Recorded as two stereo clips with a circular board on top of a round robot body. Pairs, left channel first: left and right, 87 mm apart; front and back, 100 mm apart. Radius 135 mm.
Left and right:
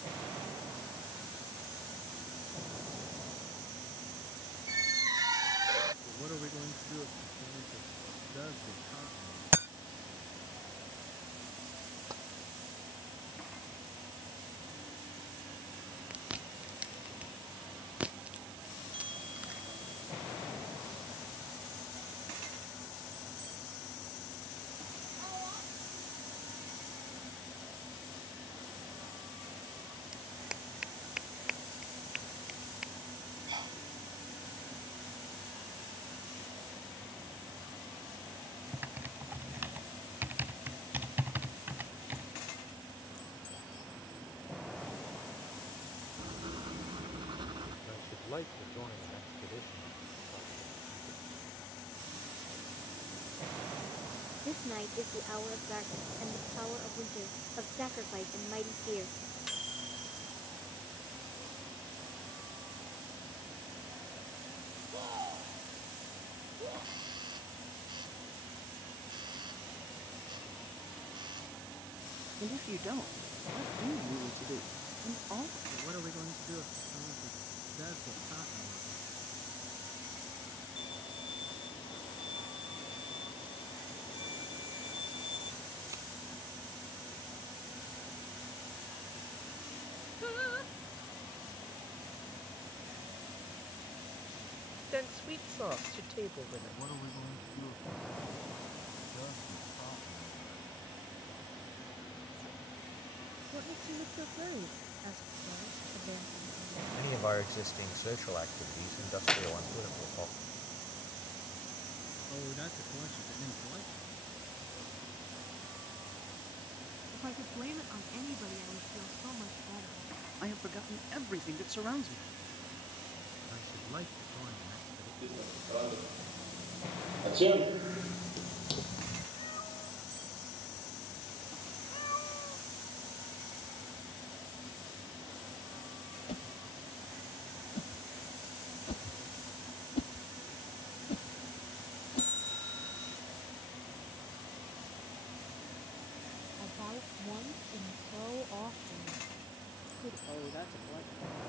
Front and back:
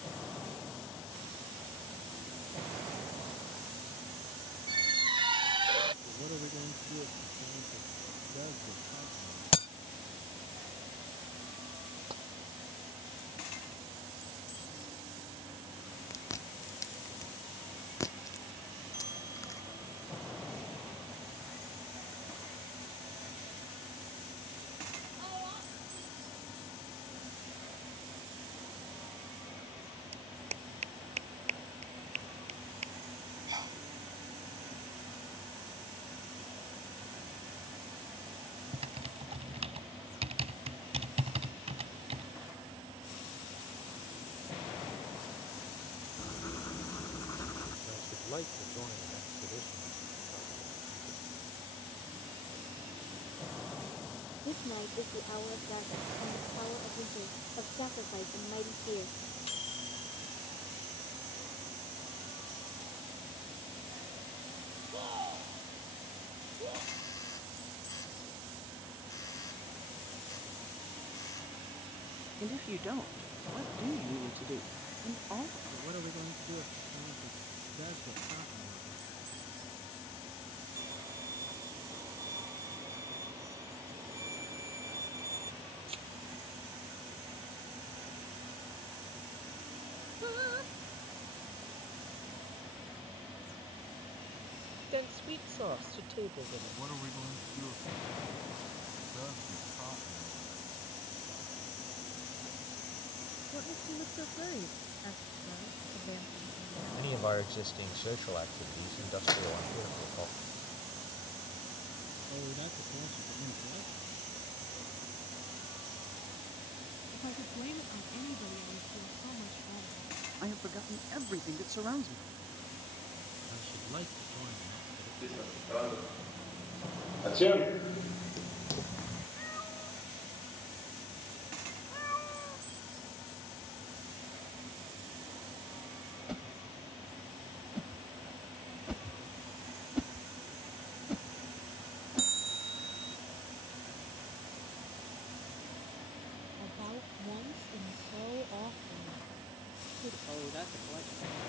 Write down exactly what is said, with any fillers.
So what are we going to do if the scientist does get contaminated? I should like to join an expedition like this. This night is the hour of darkness and the power of winter, of sacrifice and mighty fear. And if you don't, what do you need to do? And also, so what are we going to do if the scientist does get contaminated? Then sweet sauce to table with it. What are we going to do if the scientist does get contaminated? What makes you look so flurried? Asked Joe, advancing from behind. Any of our existing social activities, industrial and political pol- Oh, that's a question for intellectuals. If I could blame it on anybody, I would feel so much better. I have forgotten everything that surrounds me. I should like to join an expedition. That's him. About once in so often. Could oh, that's a collection for intellectuals.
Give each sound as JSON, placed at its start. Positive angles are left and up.
{"t": 4.7, "sound": "a squeak", "azimuth_deg": -140}
{"t": 6.0, "sound": "a man speaking", "azimuth_deg": -170}
{"t": 9.5, "sound": "breaking glass", "azimuth_deg": -25}
{"t": 12.1, "sound": "tapping", "azimuth_deg": -145}
{"t": 16.1, "sound": "chewing", "azimuth_deg": -25}
{"t": 18.9, "sound": "a bell", "azimuth_deg": -115}
{"t": 25.2, "sound": "a child speaking", "azimuth_deg": -140}
{"t": 30.1, "sound": "a clap", "azimuth_deg": -175}
{"t": 33.5, "sound": "a sneeze", "azimuth_deg": -130}
{"t": 38.7, "sound": "typing on a keyboard", "azimuth_deg": -160}
{"t": 46.2, "sound": "writing", "azimuth_deg": -60}
{"t": 47.9, "sound": "a man speaking", "azimuth_deg": 40}
{"t": 54.5, "sound": "a woman speaking", "azimuth_deg": -10}
{"t": 59.5, "sound": "a microwave", "azimuth_deg": -5}
{"t": 64.9, "sound": "a scream", "azimuth_deg": -135}
{"t": 66.8, "sound": "a doorbell", "azimuth_deg": -55}
{"t": 72.4, "sound": "a woman speaking", "azimuth_deg": -120}
{"t": 75.7, "sound": "a man speaking", "azimuth_deg": -150}
{"t": 80.8, "sound": "a violin", "azimuth_deg": 120}
{"t": 85.9, "sound": "a thud", "azimuth_deg": -150}
{"t": 90.2, "sound": "singing", "azimuth_deg": 160}
{"t": 94.9, "sound": "a woman speaking", "azimuth_deg": -170}
{"t": 96.6, "sound": "a man speaking", "azimuth_deg": 100}
{"t": 103.5, "sound": "a woman speaking", "azimuth_deg": -50}
{"t": 107.0, "sound": "a man speaking", "azimuth_deg": 40}
{"t": 109.3, "sound": "keys jangling", "azimuth_deg": 15}
{"t": 112.3, "sound": "a man speaking", "azimuth_deg": 175}
{"t": 117.1, "sound": "a woman speaking", "azimuth_deg": -20}
{"t": 120.4, "sound": "a man speaking", "azimuth_deg": -170}
{"t": 123.5, "sound": "a man speaking", "azimuth_deg": -145}
{"t": 125.2, "sound": "running footsteps", "azimuth_deg": -95}
{"t": 129.4, "sound": "a cat meowing", "azimuth_deg": 65}
{"t": 136.3, "sound": "a whoosh", "azimuth_deg": 100}
{"t": 142.2, "sound": "a bell", "azimuth_deg": 165}
{"t": 146.6, "sound": "a woman speaking", "azimuth_deg": -165}
{"t": 150.3, "sound": "a man speaking", "azimuth_deg": 95}